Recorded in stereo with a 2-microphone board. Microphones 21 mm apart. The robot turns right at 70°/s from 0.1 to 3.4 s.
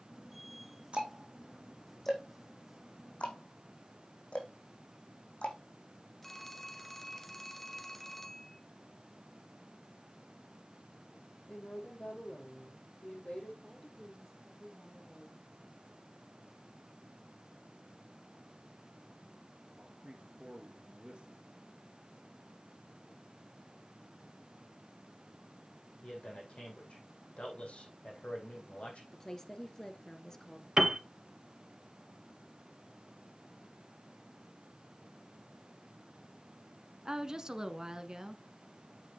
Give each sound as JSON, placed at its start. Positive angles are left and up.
{"t": 0.9, "sound": "ticking", "side_deg": -60, "distance_m": 2.5}
{"t": 6.2, "sound": "a phone ringing", "side_deg": 10, "distance_m": 1.3}
{"t": 11.5, "sound": "a woman speaking", "side_deg": 75, "distance_m": 6.5}
{"t": 13.6, "sound": "a woman speaking", "side_deg": 5, "distance_m": 5.0}
{"t": 19.8, "sound": "a man speaking", "side_deg": -45, "distance_m": 2.5}
{"t": 26.0, "sound": "a man speaking", "side_deg": 65, "distance_m": 6.0}
{"t": 29.1, "sound": "a woman speaking", "side_deg": 30, "distance_m": 2.0}
{"t": 30.8, "sound": "a piano", "side_deg": -20, "distance_m": 0.7}
{"t": 37.0, "sound": "a woman speaking", "side_deg": -30, "distance_m": 1.2}